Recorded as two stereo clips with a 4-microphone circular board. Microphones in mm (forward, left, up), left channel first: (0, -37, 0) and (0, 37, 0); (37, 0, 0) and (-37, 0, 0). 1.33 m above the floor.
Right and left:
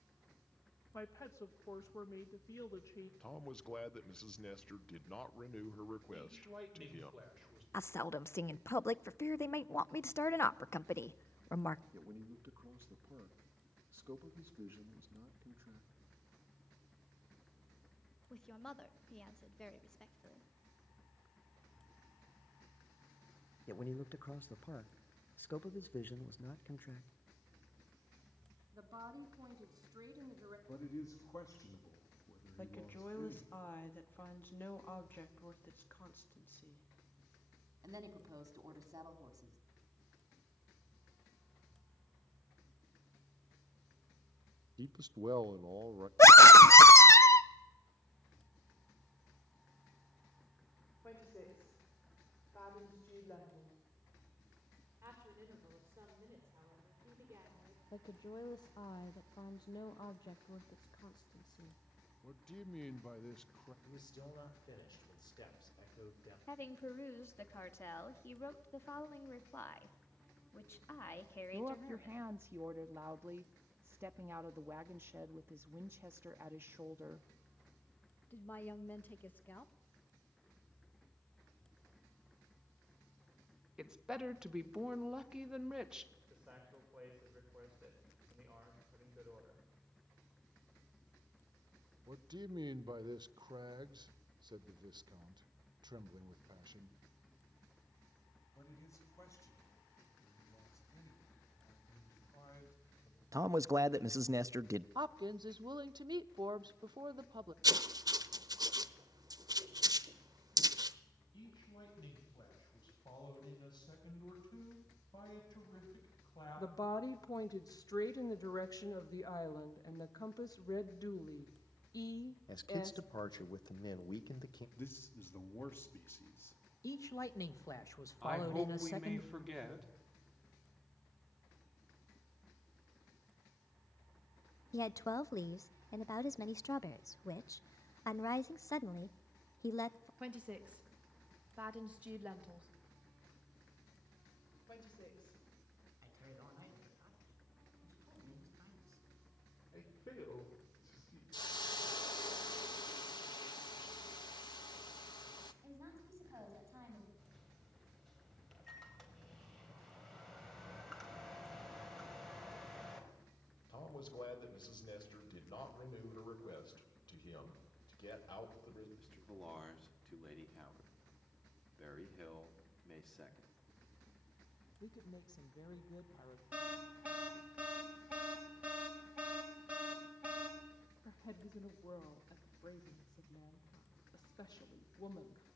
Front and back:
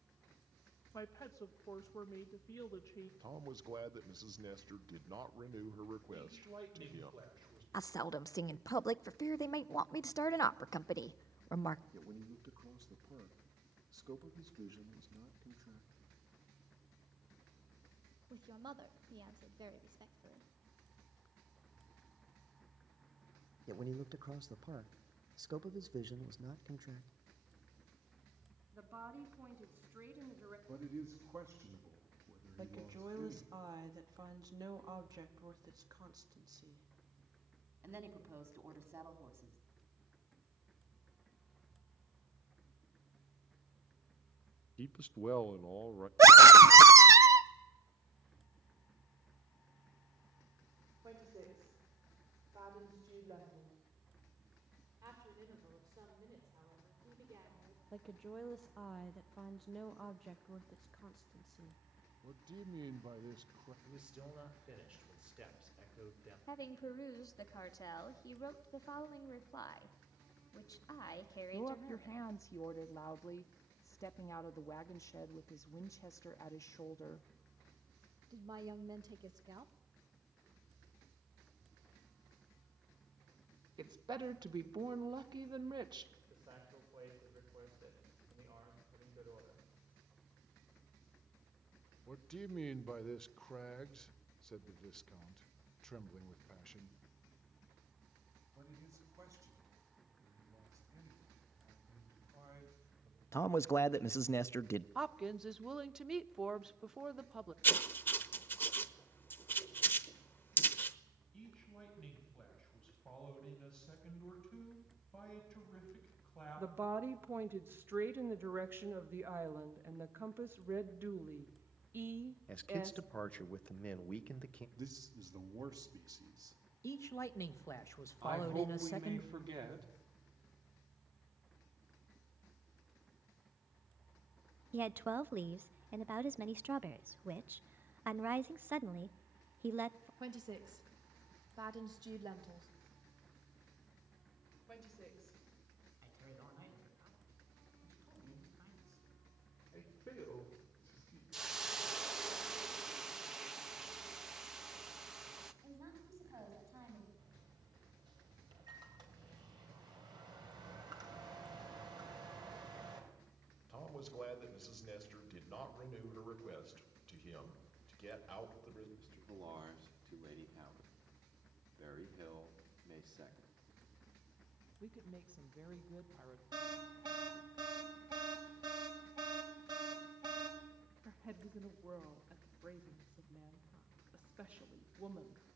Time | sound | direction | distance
0.9 | a woman speaking | 45° right | 1.6 m
3.2 | a man speaking | 170° right | 1.1 m
6.1 | a man speaking | 175° left | 6.5 m
7.7 | a woman speaking | 35° right | 0.6 m
11.9 | a man speaking | 150° left | 1.9 m
18.3 | a woman speaking | 170° right | 1.2 m
23.7 | a man speaking | 155° right | 1.0 m
28.7 | a woman speaking | 120° left | 2.5 m
30.7 | a man speaking | 130° right | 2.5 m
32.6 | a woman speaking | 150° right | 3 m
37.8 | a woman speaking | 130° left | 3.5 m
44.8 | a man speaking | 75° left | 0.5 m
46.2 | a scream | 135° right | 0.9 m
51.0 | a woman speaking | 150° right | 5 m
55.0 | a woman speaking | 145° left | 4.5 m
57.9 | a woman speaking | 85° right | 1.1 m
62.2 | a man speaking | 170° right | 0.9 m
63.9 | a man speaking | 105° right | 5 m
66.5 | a woman speaking | 35° right | 2 m
71.5 | a woman speaking | 35° left | 0.8 m
78.3 | a woman speaking | 155° right | 2.0 m
83.8 | a woman speaking | 170° left | 2 m
86.3 | a man speaking | 165° left | 5 m
92.1 | a man speaking | 85° left | 1.0 m
98.5 | a man speaking | 135° right | 6.5 m
103.3 | a man speaking | 50° left | 0.6 m
105.0 | a woman speaking | 100° left | 1.0 m
107.6 | writing | 65° left | 1.0 m
111.3 | a man speaking | 80° right | 7 m
116.6 | a woman speaking | 120° right | 2 m
122.5 | a man speaking | 75° right | 1.3 m
124.8 | a man speaking | 150° right | 3 m
126.8 | a man speaking | 50° right | 1.4 m
128.2 | a man speaking | 175° left | 3.5 m
134.7 | a woman speaking | 120° right | 0.6 m
140.2 | a woman speaking | 160° left | 3 m
144.7 | a woman speaking | 85° right | 7 m
146.0 | a man speaking | 135° left | 6.5 m
149.7 | a man speaking | 60° right | 4.5 m
151.3 | a hiss | 95° right | 1.6 m
155.6 | a woman speaking | 145° left | 9 m
157.2 | a microwave | 175° right | 5 m
163.7 | a man speaking | 85° right | 5.5 m
169.0 | a man speaking | 175° right | 3.5 m
174.8 | a woman speaking | 110° right | 1.5 m
176.5 | an alarm | 160° left | 5.5 m
181.1 | a woman speaking | 110° right | 1.9 m